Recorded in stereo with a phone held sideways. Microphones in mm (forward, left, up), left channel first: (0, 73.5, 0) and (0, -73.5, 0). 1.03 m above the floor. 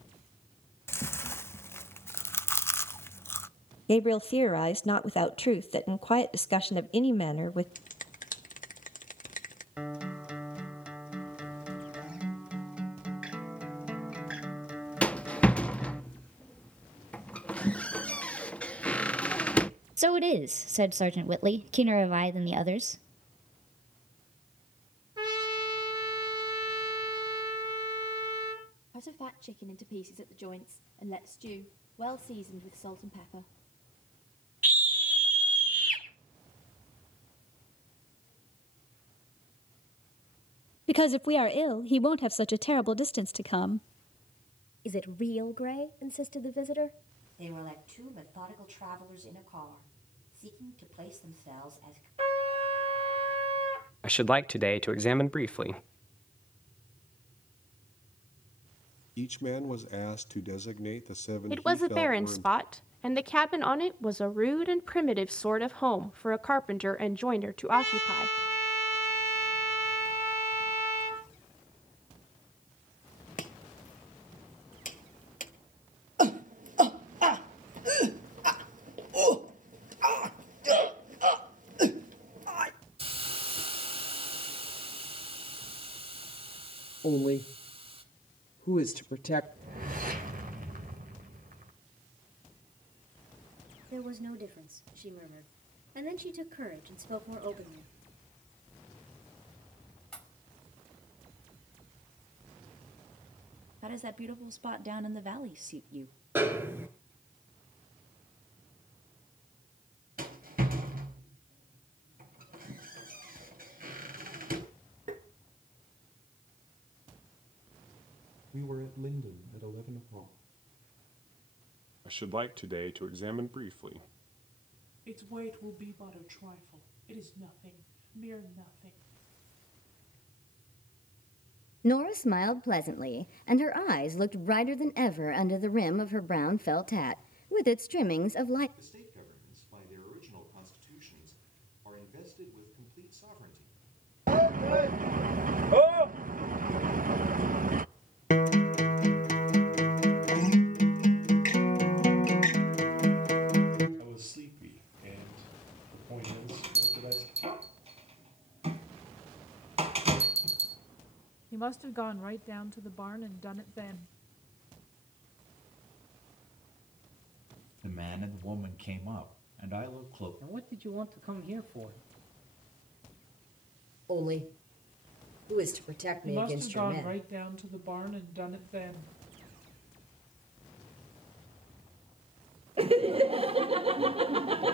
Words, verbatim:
Gabriel theorized, not without truth, that in quiet discussion of any manner with So it is, said Sergeant Whitley, keener of eye than the others. Cut a fat chicken into pieces at the joints and let stew, well seasoned with salt and pepper. Because if we are ill, he won't have such a terrible distance to come. Is it real, Gray? Insisted the visitor. They were like two methodical travelers in a car, seeking to place themselves as... I should like today to examine briefly. Each man was asked to designate the seven... It was a barren spot, and the cabin on it was a rude and primitive sort of home for a carpenter and joiner to occupy. Only, who is to protect? There was no difference, she murmured. And then she took courage and spoke more openly. How does that beautiful spot down in the valley suit you? We were at Linden at eleven o'clock. I should like today to examine briefly. Its weight will be but a trifle. It is nothing, mere nothing. Nora smiled pleasantly, and her eyes looked brighter than ever under the rim of her brown felt hat, with its trimmings of light. The state governments, by their original constitutions, are invested with complete sovereignty. Oh! I was sleepy, and the point is, what did I... He must have gone right down to the barn and done it then. The man and the woman came up, and I looked close. And what did you want to come here for? Only, who is to protect me against your men? He must have gone right down to the barn and done it then.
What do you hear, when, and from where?
0.9 s chewing: 15° left (ahead or behind), 0.7 m
3.9 s a woman speaking: 40° left (ahead or behind), 1.0 m
7.8 s a finger snap: 65° left (ahead or behind), 1.3 m
9.8 s a guitar: 10° right (ahead or behind), 1.5 m
15.0 s a rattle: 10° left (ahead or behind), 0.5 m
20.0 s a woman speaking: 55° right (ahead or behind), 0.8 m
25.2 s a trumpet: 30° right (ahead or behind), 9 m
28.9 s a woman speaking: 50° left (ahead or behind), 1.9 m
34.6 s a scream: 65° right (ahead or behind), 7 m
40.9 s a woman speaking: 40° left (ahead or behind), 0.6 m
44.9 s a woman speaking: 65° left (ahead or behind), 1.1 m
47.4 s a woman speaking: 60° right (ahead or behind), 8.5 m
52.2 s a trumpet: 45° right (ahead or behind), 4 m
54.0 s a man speaking: 10° left (ahead or behind), 0.7 m
59.2 s a man speaking: 50° left (ahead or behind), 1.3 m
61.5 s a woman speaking: 5° left (ahead or behind), 1.1 m
67.7 s a trumpet: 15° right (ahead or behind), 9.5 m
73.4 s chopping: 65° left (ahead or behind), 1.7 m
76.2 s a shout: 65° right (ahead or behind), 1.7 m
83.0 s a hiss: 40° right (ahead or behind), 4 m
87.0 s a woman speaking: 75° left (ahead or behind), 1.6 m
89.5 s a whoosh: 75° right (ahead or behind), 4 m
93.9 s a woman speaking: 75° right (ahead or behind), 3 m
100.1 s a pop: 5° left (ahead or behind), 5 m
103.8 s a woman speaking: 60° right (ahead or behind), 1.8 m
106.3 s a snare drum: 15° right (ahead or behind), 4 m
110.2 s a rattle: 85° right, 4.5 m
115.1 s tapping: 60° right (ahead or behind), 1.8 m
118.5 s a man speaking: 80° right, 3.5 m
122.0 s a man speaking: 35° right (ahead or behind), 1.2 m
125.1 s a woman speaking: 65° right (ahead or behind), 8.5 m
131.8 s a woman speaking: 80° left, 1.0 m
138.8 s a man speaking: 70° right (ahead or behind), 9.5 m
144.3 s a shout: 70° right (ahead or behind), 0.5 m
148.3 s a guitar: 60° left (ahead or behind), 1.5 m
154.0 s a man speaking: 65° right (ahead or behind), 7 m
156.2 s a bell: 45° right (ahead or behind), 2.5 m
161.5 s a woman speaking: 15° left (ahead or behind), 1.8 m
167.8 s a man speaking: 65° right (ahead or behind), 6 m
170.4 s a man speaking: 70° right (ahead or behind), 2.5 m
174.1 s a woman speaking: 80° right, 3.5 m
176.2 s a woman speaking: 75° right (ahead or behind), 6 m
182.8 s laughter: 40° right (ahead or behind), 0.8 m